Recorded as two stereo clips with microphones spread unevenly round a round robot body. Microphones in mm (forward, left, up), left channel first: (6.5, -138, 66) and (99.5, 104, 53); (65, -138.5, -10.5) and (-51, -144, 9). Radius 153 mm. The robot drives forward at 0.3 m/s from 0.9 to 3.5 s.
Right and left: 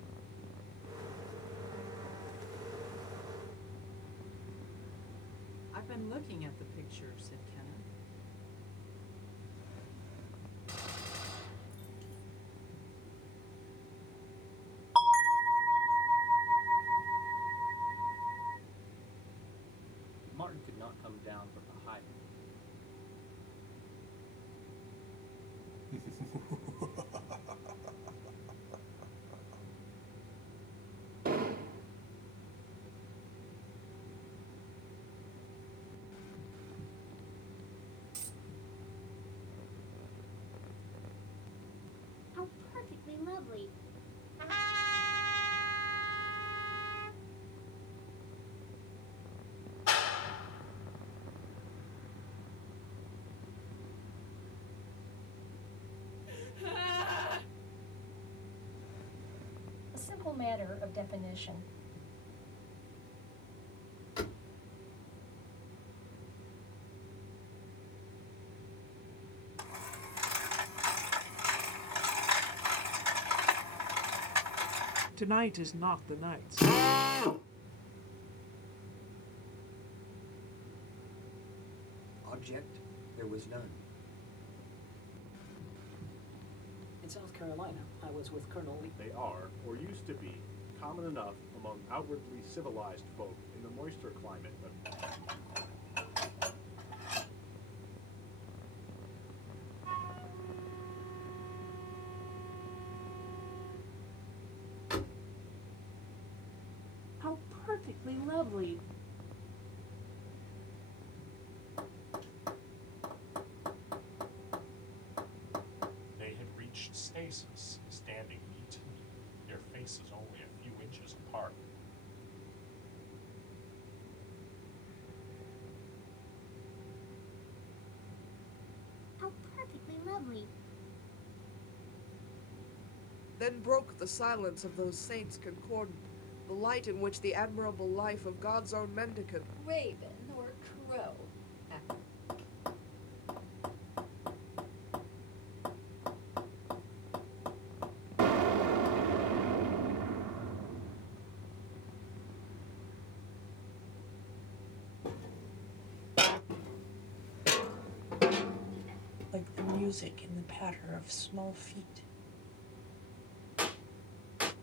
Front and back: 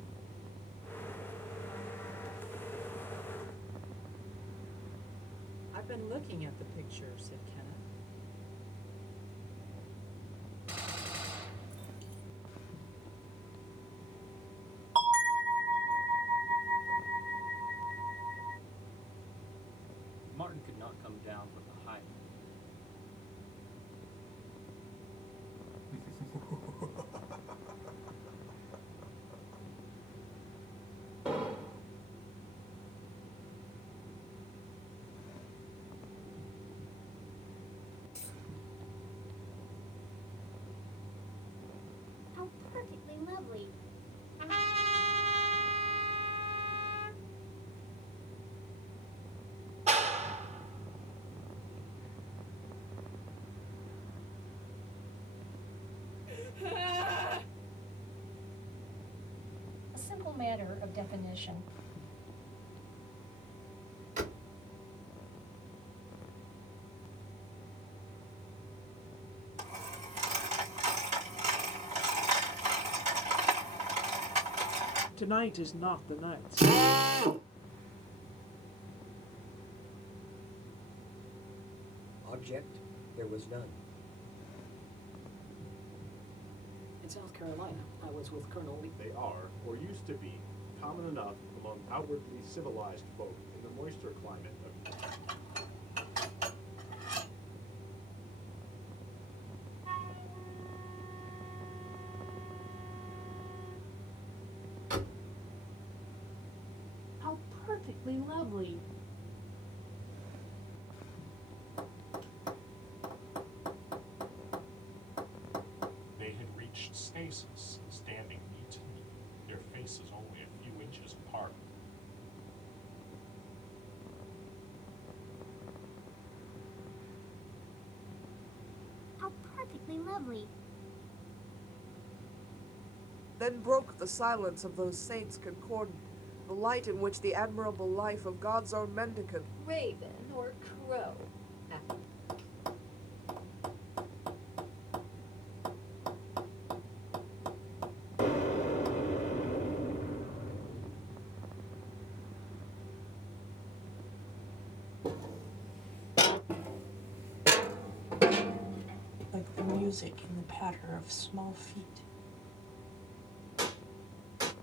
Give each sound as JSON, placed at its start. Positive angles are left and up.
{"t": 5.7, "sound": "a woman speaking", "azimuth_deg": 175, "distance_m": 2.0}
{"t": 10.7, "sound": "a gunshot", "azimuth_deg": 150, "distance_m": 0.6}
{"t": 14.9, "sound": "a bell", "azimuth_deg": 155, "distance_m": 0.7}
{"t": 20.3, "sound": "a man speaking", "azimuth_deg": 140, "distance_m": 1.2}
{"t": 25.9, "sound": "laughter", "azimuth_deg": 75, "distance_m": 0.5}
{"t": 31.2, "sound": "an explosion", "azimuth_deg": 90, "distance_m": 0.6}
{"t": 38.1, "sound": "a dropped coin", "azimuth_deg": 100, "distance_m": 1.1}
{"t": 42.3, "sound": "a woman speaking", "azimuth_deg": 155, "distance_m": 2.0}
{"t": 44.4, "sound": "a trumpet", "azimuth_deg": 125, "distance_m": 1.4}
{"t": 49.9, "sound": "a clap", "azimuth_deg": -150, "distance_m": 1.0}
{"t": 56.3, "sound": "a gasp", "azimuth_deg": 140, "distance_m": 2.0}
{"t": 59.9, "sound": "a woman speaking", "azimuth_deg": 150, "distance_m": 3.5}
{"t": 64.2, "sound": "a door slam", "azimuth_deg": 175, "distance_m": 1.4}
{"t": 69.6, "sound": "a dropped coin", "azimuth_deg": 150, "distance_m": 3.0}
{"t": 75.2, "sound": "a woman speaking", "azimuth_deg": 15, "distance_m": 0.8}
{"t": 76.6, "sound": "a drill", "azimuth_deg": 165, "distance_m": 0.6}
{"t": 82.2, "sound": "a man speaking", "azimuth_deg": 130, "distance_m": 2.0}
{"t": 87.0, "sound": "a man speaking", "azimuth_deg": 160, "distance_m": 3.0}
{"t": 89.0, "sound": "a man speaking", "azimuth_deg": 150, "distance_m": 1.6}
{"t": 94.8, "sound": "dishes clattering", "azimuth_deg": 155, "distance_m": 3.5}
{"t": 99.8, "sound": "a flute", "azimuth_deg": 130, "distance_m": 1.8}
{"t": 104.9, "sound": "a door slam", "azimuth_deg": 155, "distance_m": 2.5}
{"t": 107.2, "sound": "a woman speaking", "azimuth_deg": 135, "distance_m": 1.1}
{"t": 111.8, "sound": "tapping", "azimuth_deg": 145, "distance_m": 2.0}
{"t": 116.2, "sound": "a man speaking", "azimuth_deg": 135, "distance_m": 3.5}
{"t": 129.2, "sound": "a woman speaking", "azimuth_deg": -80, "distance_m": 0.8}
{"t": 133.4, "sound": "a woman speaking", "azimuth_deg": -110, "distance_m": 0.6}
{"t": 139.6, "sound": "a woman speaking", "azimuth_deg": 140, "distance_m": 3.0}
{"t": 141.9, "sound": "tapping", "azimuth_deg": 155, "distance_m": 1.5}
{"t": 148.2, "sound": "an explosion", "azimuth_deg": 60, "distance_m": 0.6}
{"t": 155.0, "sound": "footsteps", "azimuth_deg": -150, "distance_m": 1.1}
{"t": 156.5, "sound": "footsteps", "azimuth_deg": -115, "distance_m": 1.1}
{"t": 159.3, "sound": "a woman speaking", "azimuth_deg": 130, "distance_m": 3.5}
{"t": 163.6, "sound": "a gunshot", "azimuth_deg": 140, "distance_m": 1.0}